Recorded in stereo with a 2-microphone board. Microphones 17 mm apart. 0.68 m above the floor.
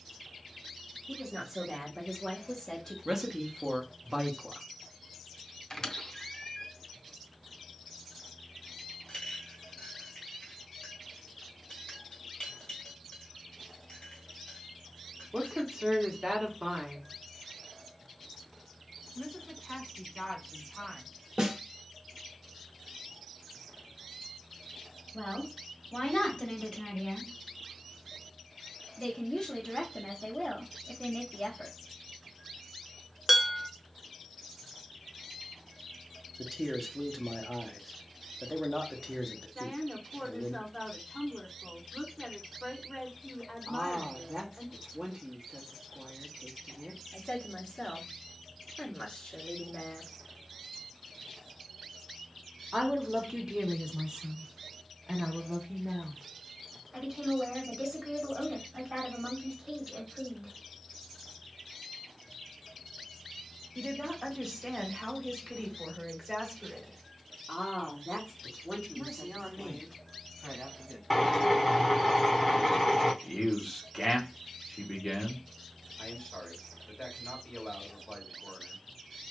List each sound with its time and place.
1.1 s a woman speaking: 15° right (ahead or behind), 1.5 m; by 3.0 s 35° left (ahead or behind), 1.2 m
3.0 s a man speaking: 20° right (ahead or behind), 0.7 m
5.7 s a squeak: 35° left (ahead or behind), 0.6 m
9.1 s a clink: 70° left (ahead or behind), 1.5 m
15.3 s a woman speaking: 40° right (ahead or behind), 1.0 m
19.1 s a woman speaking: 35° left (ahead or behind), 1.9 m
21.4 s a snare drum: 45° right (ahead or behind), 0.9 m
25.1 s a woman speaking: 60° left (ahead or behind), 1.4 m
29.0 s a woman speaking: 40° left (ahead or behind), 1.1 m
33.3 s dishes clattering: 15° right (ahead or behind), 0.5 m
36.4 s a man speaking: 5° right (ahead or behind), 0.8 m
39.5 s a woman speaking: 30° left (ahead or behind), 1.6 m
43.7 s a woman speaking: 35° right (ahead or behind), 0.9 m
47.1 s a woman speaking: 60° left (ahead or behind), 1.2 m
52.7 s a woman speaking: 50° right (ahead or behind), 1.0 m
56.9 s a woman speaking: 30° right (ahead or behind), 1.5 m
63.8 s a woman speaking: 25° right (ahead or behind), 1.3 m
67.5 s a woman speaking: 10° left (ahead or behind), 1.1 m
69.0 s a man speaking: 5° right (ahead or behind), 1.2 m
71.1 s a drill: 5° left (ahead or behind), 1.0 m
73.2 s a man speaking: 10° left (ahead or behind), 1.0 m
76.0 s a man speaking: 50° left (ahead or behind), 1.7 m